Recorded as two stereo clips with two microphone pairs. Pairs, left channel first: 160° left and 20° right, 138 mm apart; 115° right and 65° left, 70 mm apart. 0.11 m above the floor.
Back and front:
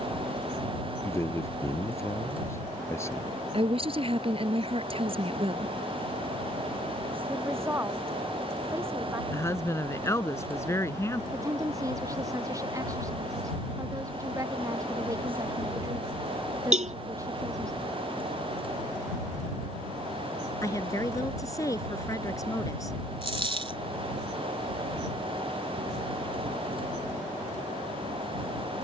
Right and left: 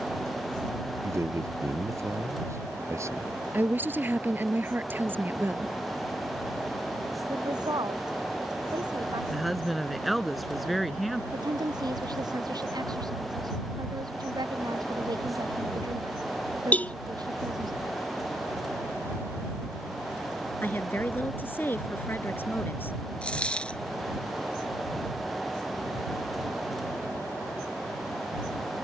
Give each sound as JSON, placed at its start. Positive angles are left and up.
{"t": 1.0, "sound": "a man speaking", "azimuth_deg": 100}
{"t": 3.5, "sound": "a woman speaking", "azimuth_deg": 15}
{"t": 7.3, "sound": "a woman speaking", "azimuth_deg": 55}
{"t": 9.3, "sound": "a woman speaking", "azimuth_deg": 155}
{"t": 11.3, "sound": "a woman speaking", "azimuth_deg": 50}
{"t": 16.7, "sound": "a cowbell", "azimuth_deg": -50}
{"t": 20.6, "sound": "a woman speaking", "azimuth_deg": -150}
{"t": 23.2, "sound": "a dropped coin", "azimuth_deg": -50}